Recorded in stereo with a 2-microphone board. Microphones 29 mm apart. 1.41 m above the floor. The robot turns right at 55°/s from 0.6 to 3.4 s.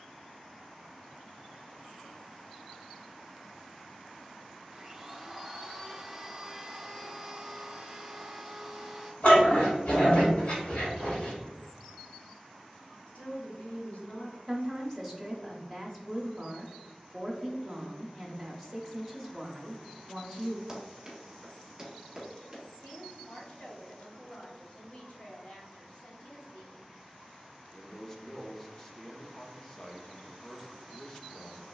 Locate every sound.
4.7 s a blender: 10° right (ahead or behind), 0.6 m
9.2 s a dog barking: 50° left (ahead or behind), 1.6 m
13.1 s a woman speaking: 70° left (ahead or behind), 1.8 m
14.5 s a woman speaking: 5° left (ahead or behind), 0.6 m
20.7 s running footsteps: 15° right (ahead or behind), 1.5 m
22.8 s a woman speaking: 60° left (ahead or behind), 1.0 m
27.7 s a man speaking: 15° left (ahead or behind), 0.5 m